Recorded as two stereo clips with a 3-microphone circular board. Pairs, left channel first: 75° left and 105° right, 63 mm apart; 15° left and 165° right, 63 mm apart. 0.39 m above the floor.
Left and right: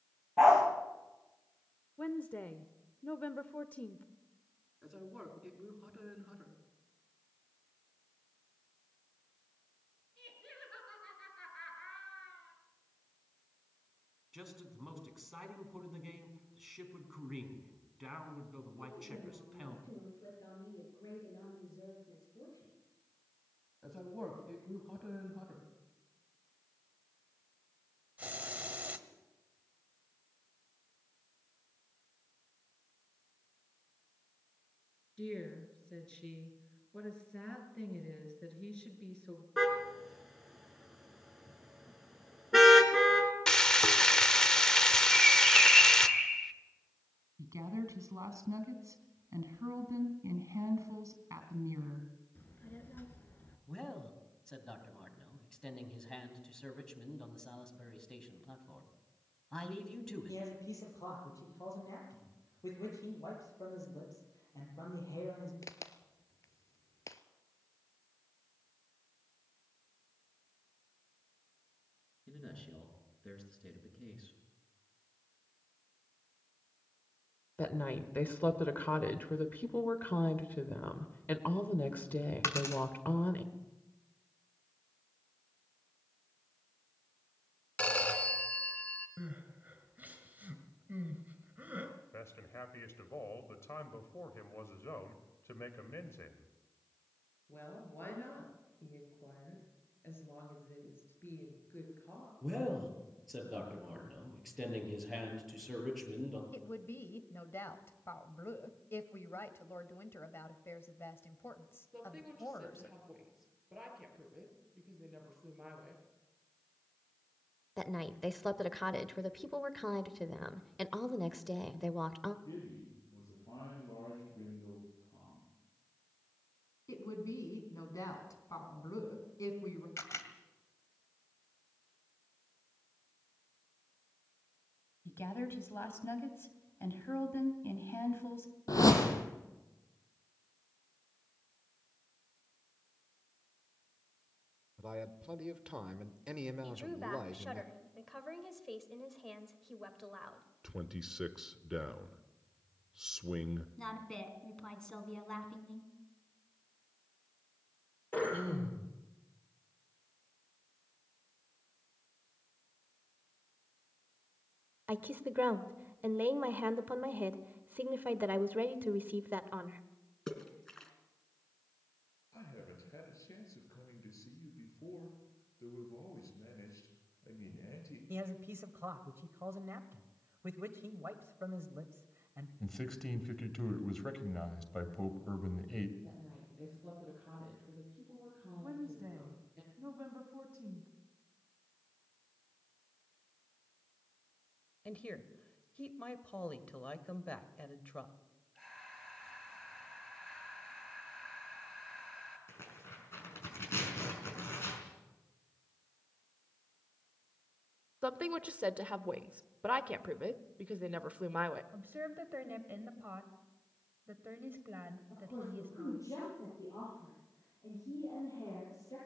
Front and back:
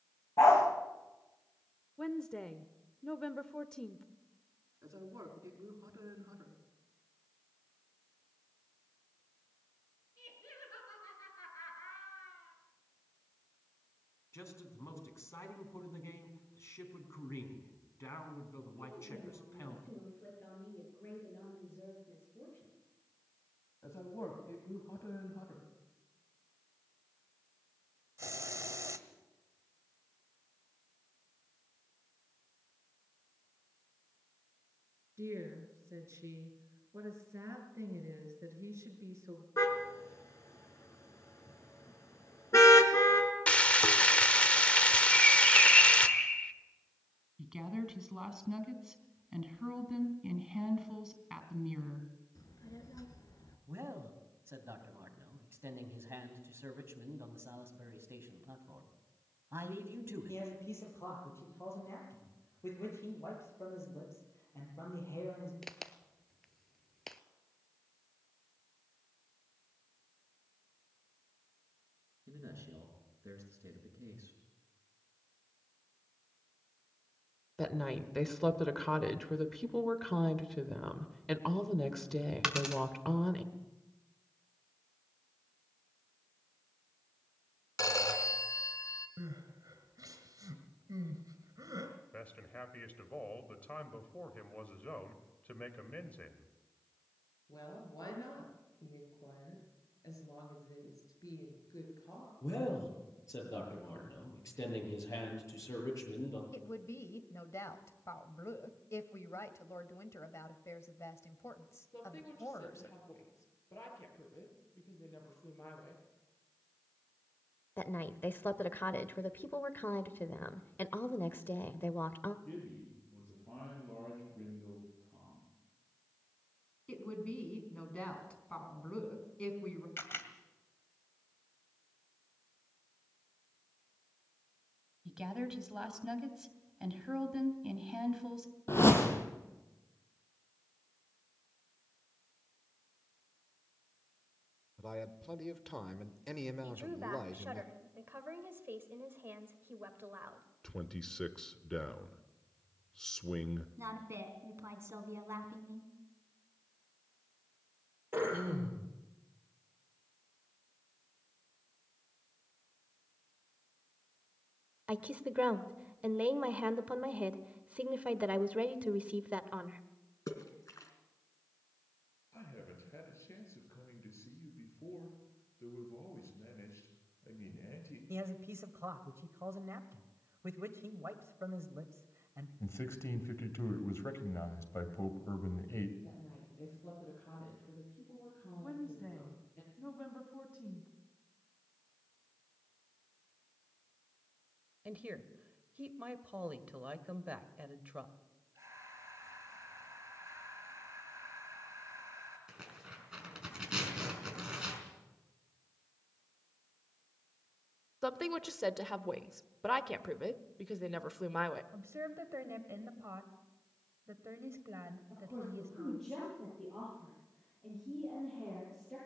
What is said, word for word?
Wednesday, November fourteenth. As I worked, it grew hotter and hotter. Just at the most exciting point of the game, the ship would careen, and down would go the white checkers pounding. Can inflict on me a great and undeserved misfortune. As I worked, it grew hotter and hotter. "Dear," said she, "what a sad thing it is that he should be so..." He gathered his last nuggets and hurled them in handfuls at the mirror. "Well," said Doctor Martineau, extending his hand to Sir Richmond on the Salisbury Station platform, "I leave you to it." He has a piece of cloth which he calls a napkin, with which he wipes from his lips and from the hair on his... In a nutshell, there's the state of the case. That night, they slept at a cottage where the people were kind to them, and all the next day they walked on. Best and happiest of all, the time before him was his own, to make amends in. "Well, why not?" he inquired, "as long as it is to be in good cause." "Well," said Doctor Martineau, extending his hand to Sir Richmond on... "It would be, no doubt, parbleu, if we write to Lord de Winter about affairs of vast importance. Something which is said to have wings, but I can't prove it, because they never flew my way." That night, they slept at a cottage where the people were kind to them, and all the next day they walked on. Biddy was a fine large brindled Tom. "It would be, no doubt, parbleu, if we..." He gathered his last nuggets and hurled them in handfuls. But I had plenty of time and any amount of light. He drew back, shuddering, and covering his face in his hands, he wept aloud. Twenty-six down. Swing. "Not a bit," replied Sylvia laughingly. I kissed the ground, and laying my hand upon my head, signified that I was ready to receive that honor. "I haven't had a chance of coming to see you before, though we've always managed. I mean, Auntie..." He has a piece of cloth which he calls a napkin, with which he wipes from his lips and... In sixteen fifty-two it was recognized by Pope Urban the Eighth. That night they slept at a cottage where the people were kind. Wednesday, November fourteenth. "And here, keep my Polly till I come back," added Trot. Something which is said to have wings, but I can't prove it, because they never flew my way. "Observe the turnip in the pot. The turnip is glad that he is not..." Who jumped at the offer, and he and the hare struck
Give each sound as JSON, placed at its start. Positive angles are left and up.
{"t": 0.4, "sound": "a dog barking", "azimuth_deg": -15, "distance_m": 7.0}
{"t": 2.0, "sound": "a woman speaking", "azimuth_deg": 75, "distance_m": 0.8}
{"t": 4.8, "sound": "a man speaking", "azimuth_deg": 170, "distance_m": 4.5}
{"t": 10.2, "sound": "laughter", "azimuth_deg": -5, "distance_m": 8.0}
{"t": 14.3, "sound": "a man speaking", "azimuth_deg": -20, "distance_m": 4.5}
{"t": 18.8, "sound": "a woman speaking", "azimuth_deg": 70, "distance_m": 8.0}
{"t": 23.8, "sound": "a man speaking", "azimuth_deg": -10, "distance_m": 3.0}
{"t": 28.2, "sound": "a hiss", "azimuth_deg": -165, "distance_m": 1.4}
{"t": 35.2, "sound": "a woman speaking", "azimuth_deg": 150, "distance_m": 5.0}
{"t": 39.6, "sound": "a car horn", "azimuth_deg": -20, "distance_m": 3.0}
{"t": 43.5, "sound": "frying", "azimuth_deg": 15, "distance_m": 1.3}
{"t": 45.1, "sound": "a bird", "azimuth_deg": -10, "distance_m": 1.5}
{"t": 47.4, "sound": "a woman speaking", "azimuth_deg": -85, "distance_m": 2.5}
{"t": 52.4, "sound": "a child speaking", "azimuth_deg": 20, "distance_m": 3.0}
{"t": 53.7, "sound": "a man speaking", "azimuth_deg": 155, "distance_m": 3.0}
{"t": 60.3, "sound": "a man speaking", "azimuth_deg": 55, "distance_m": 8.0}
{"t": 65.6, "sound": "a crack", "azimuth_deg": 100, "distance_m": 1.1}
{"t": 72.3, "sound": "a man speaking", "azimuth_deg": 155, "distance_m": 6.0}
{"t": 77.6, "sound": "a woman speaking", "azimuth_deg": 100, "distance_m": 1.3}
{"t": 82.4, "sound": "a dropped coin", "azimuth_deg": 115, "distance_m": 2.5}
{"t": 87.8, "sound": "a phone ringing", "azimuth_deg": 10, "distance_m": 2.5}
{"t": 89.2, "sound": "crying", "azimuth_deg": -170, "distance_m": 3.0}
{"t": 92.1, "sound": "a man speaking", "azimuth_deg": 70, "distance_m": 2.0}
{"t": 97.5, "sound": "a woman speaking", "azimuth_deg": 25, "distance_m": 7.0}
{"t": 102.4, "sound": "a man speaking", "azimuth_deg": -15, "distance_m": 7.0}
{"t": 106.5, "sound": "a woman speaking", "azimuth_deg": 35, "distance_m": 1.6}
{"t": 111.9, "sound": "a woman speaking", "azimuth_deg": -20, "distance_m": 7.0}
{"t": 117.8, "sound": "a woman speaking", "azimuth_deg": -15, "distance_m": 1.1}
{"t": 122.5, "sound": "a man speaking", "azimuth_deg": 80, "distance_m": 8.0}
{"t": 126.9, "sound": "a woman speaking", "azimuth_deg": 85, "distance_m": 4.5}
{"t": 130.0, "sound": "a camera shutter", "azimuth_deg": 55, "distance_m": 2.0}
{"t": 135.1, "sound": "a woman speaking", "azimuth_deg": 115, "distance_m": 3.0}
{"t": 138.7, "sound": "a whoosh", "azimuth_deg": 60, "distance_m": 2.5}
{"t": 144.8, "sound": "a man speaking", "azimuth_deg": -65, "distance_m": 1.1}
{"t": 146.6, "sound": "a woman speaking", "azimuth_deg": 165, "distance_m": 1.9}
{"t": 150.6, "sound": "a man speaking", "azimuth_deg": -45, "distance_m": 0.8}
{"t": 153.8, "sound": "a woman speaking", "azimuth_deg": 155, "distance_m": 3.5}
{"t": 158.1, "sound": "throat clearing", "azimuth_deg": 140, "distance_m": 7.0}
{"t": 164.9, "sound": "a woman speaking", "azimuth_deg": -120, "distance_m": 1.1}
{"t": 170.3, "sound": "a splash", "azimuth_deg": -5, "distance_m": 2.5}
{"t": 172.3, "sound": "a man speaking", "azimuth_deg": 55, "distance_m": 6.0}
{"t": 178.1, "sound": "a man speaking", "azimuth_deg": -140, "distance_m": 1.4}
{"t": 182.6, "sound": "a man speaking", "azimuth_deg": -5, "distance_m": 2.5}
{"t": 186.0, "sound": "a woman speaking", "azimuth_deg": -15, "distance_m": 8.5}
{"t": 188.6, "sound": "a woman speaking", "azimuth_deg": -45, "distance_m": 2.5}
{"t": 194.8, "sound": "a woman speaking", "azimuth_deg": 135, "distance_m": 1.3}
{"t": 198.6, "sound": "breathing", "azimuth_deg": 150, "distance_m": 7.5}
{"t": 202.5, "sound": "tearing paper", "azimuth_deg": 120, "distance_m": 5.0}
{"t": 208.0, "sound": "a woman speaking", "azimuth_deg": -85, "distance_m": 0.8}
{"t": 211.7, "sound": "a woman speaking", "azimuth_deg": -145, "distance_m": 1.6}
{"t": 215.1, "sound": "a woman speaking", "azimuth_deg": 95, "distance_m": 9.5}